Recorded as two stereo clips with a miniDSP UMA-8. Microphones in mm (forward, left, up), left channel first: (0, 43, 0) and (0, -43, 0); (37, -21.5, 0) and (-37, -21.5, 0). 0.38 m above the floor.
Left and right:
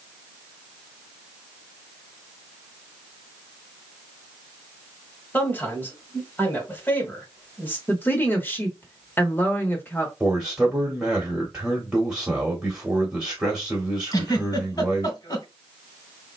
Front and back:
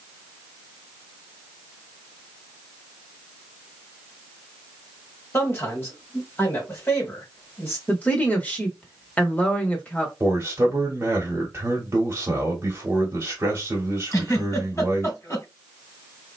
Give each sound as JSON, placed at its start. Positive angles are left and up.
{"t": 5.3, "sound": "a man speaking", "azimuth_deg": 40, "distance_m": 1.7}
{"t": 7.9, "sound": "a woman speaking", "azimuth_deg": 50, "distance_m": 1.1}
{"t": 10.2, "sound": "a man speaking", "azimuth_deg": -165, "distance_m": 1.3}
{"t": 14.1, "sound": "a giggle", "azimuth_deg": 50, "distance_m": 1.7}